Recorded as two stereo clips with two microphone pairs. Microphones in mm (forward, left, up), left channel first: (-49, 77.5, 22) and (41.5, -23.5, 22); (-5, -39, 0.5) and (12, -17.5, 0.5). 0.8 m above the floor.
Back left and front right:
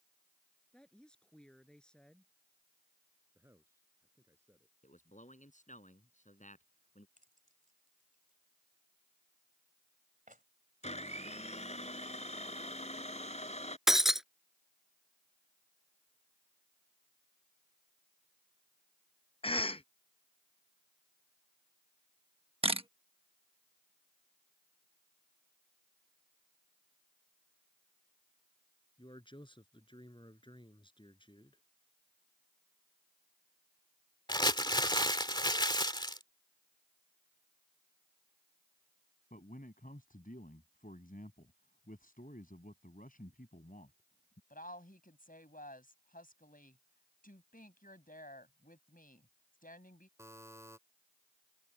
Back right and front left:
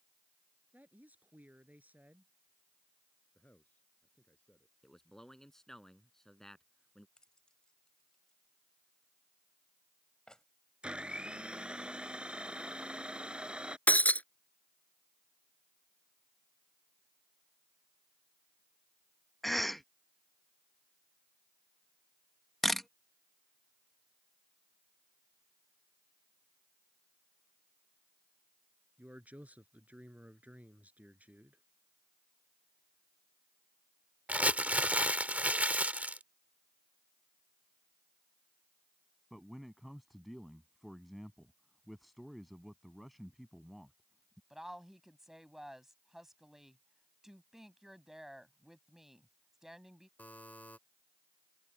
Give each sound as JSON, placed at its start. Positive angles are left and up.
{"t": 0.7, "sound": "a woman speaking", "azimuth_deg": 50}
{"t": 3.4, "sound": "a man speaking", "azimuth_deg": -120}
{"t": 4.8, "sound": "a man speaking", "azimuth_deg": 160}
{"t": 7.2, "sound": "keys jangling", "azimuth_deg": -65}
{"t": 10.8, "sound": "a blender", "azimuth_deg": 100}
{"t": 13.9, "sound": "breaking glass", "azimuth_deg": -135}
{"t": 19.4, "sound": "a cough", "azimuth_deg": 155}
{"t": 22.6, "sound": "a camera shutter", "azimuth_deg": -50}
{"t": 29.0, "sound": "a man speaking", "azimuth_deg": 80}
{"t": 34.3, "sound": "crumpling", "azimuth_deg": 75}
{"t": 39.3, "sound": "a man speaking", "azimuth_deg": 145}
{"t": 44.5, "sound": "a woman speaking", "azimuth_deg": 130}
{"t": 50.2, "sound": "a buzzer", "azimuth_deg": -120}